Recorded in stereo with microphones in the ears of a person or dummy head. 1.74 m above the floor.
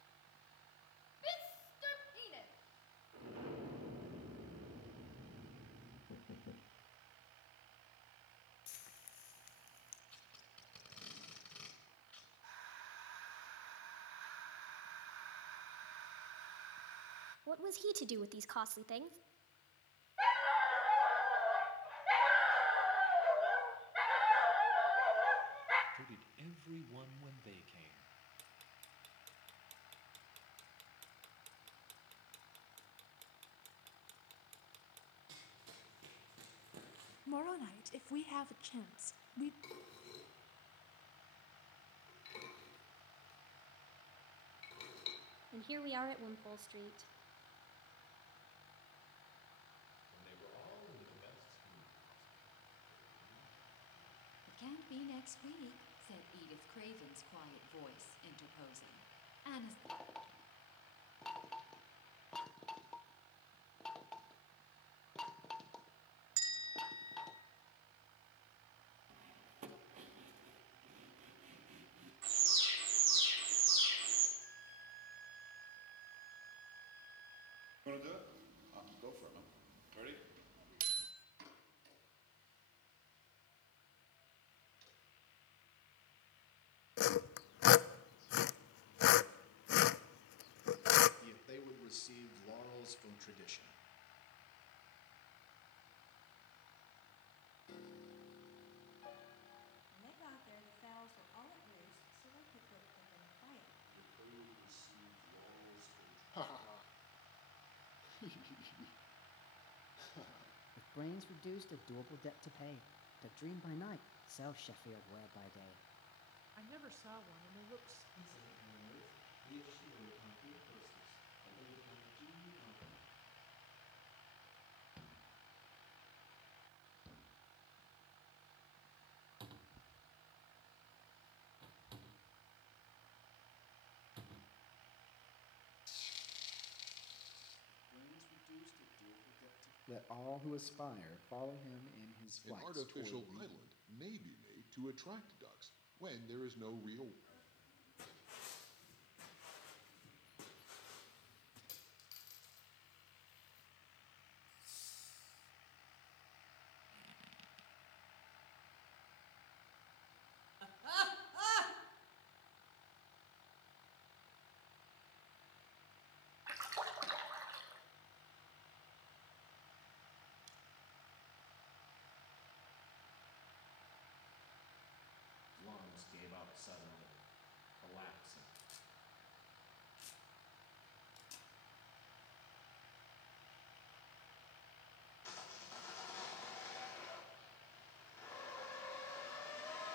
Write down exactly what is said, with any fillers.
Mister Penis. What was he to do with these costly things? So did everyone when they came. Tomorrow night, if we have a chance, we... And here we are at Wimpole Street. When they were all in the best mood. It can't be next week, said Edith Craven's quiet voice, interposing. Anna's... You want to do it? I'll go for it, man. Ready? If they would receive laurels from tradition. When they got there, the fowls were all at roost, so they could go put them quiet. If they would receive laurels from tradition. With brains reduced, a doable debt to pay. To dream by night, sell Sheffield ware by day. I never saw one, and it looks easy. Let all who aspire follow him in his flights. An artificial island may be made to attract ducks when there is no real... Lungs gave up suddenly, collapsing.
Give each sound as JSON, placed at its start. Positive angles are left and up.
{"t": 1.2, "sound": "a shout", "side_deg": 25, "distance_m": 3.0}
{"t": 3.1, "sound": "an explosion", "side_deg": -90, "distance_m": 7.0}
{"t": 6.1, "sound": "knocking", "side_deg": 50, "distance_m": 1.1}
{"t": 8.7, "sound": "frying", "side_deg": 40, "distance_m": 1.0}
{"t": 10.1, "sound": "tape being pulled", "side_deg": 5, "distance_m": 4.0}
{"t": 12.4, "sound": "breathing", "side_deg": -65, "distance_m": 1.1}
{"t": 17.5, "sound": "a woman speaking", "side_deg": -65, "distance_m": 0.6}
{"t": 20.2, "sound": "a dog barking", "side_deg": -5, "distance_m": 2.0}
{"t": 25.9, "sound": "a man speaking", "side_deg": -40, "distance_m": 1.4}
{"t": 28.4, "sound": "ticking", "side_deg": -35, "distance_m": 1.1}
{"t": 35.3, "sound": "running footsteps", "side_deg": -60, "distance_m": 4.0}
{"t": 37.3, "sound": "a woman speaking", "side_deg": 45, "distance_m": 0.6}
{"t": 39.6, "sound": "dishes clattering", "side_deg": 30, "distance_m": 4.0}
{"t": 45.5, "sound": "a woman speaking", "side_deg": -20, "distance_m": 0.7}
{"t": 50.1, "sound": "a man speaking", "side_deg": 55, "distance_m": 8.0}
{"t": 54.5, "sound": "a woman speaking", "side_deg": 70, "distance_m": 2.5}
{"t": 59.9, "sound": "knocking", "side_deg": 0, "distance_m": 1.0}
{"t": 66.4, "sound": "a bell", "side_deg": -70, "distance_m": 5.5}
{"t": 69.1, "sound": "cutlery clinking", "side_deg": -35, "distance_m": 2.0}
{"t": 72.2, "sound": "an alarm", "side_deg": -60, "distance_m": 4.5}
{"t": 74.4, "sound": "a violin", "side_deg": -55, "distance_m": 3.5}
{"t": 77.9, "sound": "a bicycle bell", "side_deg": -45, "distance_m": 2.5}
{"t": 81.4, "sound": "a pop", "side_deg": -55, "distance_m": 5.0}
{"t": 87.0, "sound": "sawing", "side_deg": 55, "distance_m": 0.5}
{"t": 91.2, "sound": "a man speaking", "side_deg": 55, "distance_m": 2.5}
{"t": 97.7, "sound": "a piano", "side_deg": 25, "distance_m": 0.9}
{"t": 99.9, "sound": "a woman speaking", "side_deg": 35, "distance_m": 4.0}
{"t": 103.9, "sound": "a man speaking", "side_deg": -85, "distance_m": 5.5}
{"t": 106.3, "sound": "laughter", "side_deg": 20, "distance_m": 1.0}
{"t": 110.8, "sound": "a man speaking", "side_deg": 20, "distance_m": 0.7}
{"t": 116.6, "sound": "a woman speaking", "side_deg": -10, "distance_m": 1.0}
{"t": 118.2, "sound": "a man speaking", "side_deg": 35, "distance_m": 10.0}
{"t": 122.8, "sound": "a thud", "side_deg": -10, "distance_m": 1.2}
{"t": 129.4, "sound": "a cupboard door", "side_deg": -25, "distance_m": 0.7}
{"t": 135.9, "sound": "frying", "side_deg": 25, "distance_m": 2.5}
{"t": 137.7, "sound": "a man speaking", "side_deg": 80, "distance_m": 3.0}
{"t": 139.9, "sound": "a man speaking", "side_deg": 10, "distance_m": 1.4}
{"t": 142.4, "sound": "a man speaking", "side_deg": -25, "distance_m": 1.0}
{"t": 147.2, "sound": "footsteps", "side_deg": 45, "distance_m": 5.0}
{"t": 151.7, "sound": "a dropped coin", "side_deg": 20, "distance_m": 3.5}
{"t": 154.5, "sound": "laughter", "side_deg": 85, "distance_m": 4.0}
{"t": 156.9, "sound": "a squeak", "side_deg": -35, "distance_m": 1.1}
{"t": 160.6, "sound": "a scream", "side_deg": -80, "distance_m": 2.5}
{"t": 166.5, "sound": "a splash", "side_deg": -10, "distance_m": 1.9}
{"t": 170.5, "sound": "chewing", "side_deg": -45, "distance_m": 1.2}
{"t": 175.6, "sound": "a man speaking", "side_deg": 30, "distance_m": 3.5}
{"t": 178.6, "sound": "tearing paper", "side_deg": 75, "distance_m": 3.5}
{"t": 185.2, "sound": "sawing", "side_deg": 10, "distance_m": 5.0}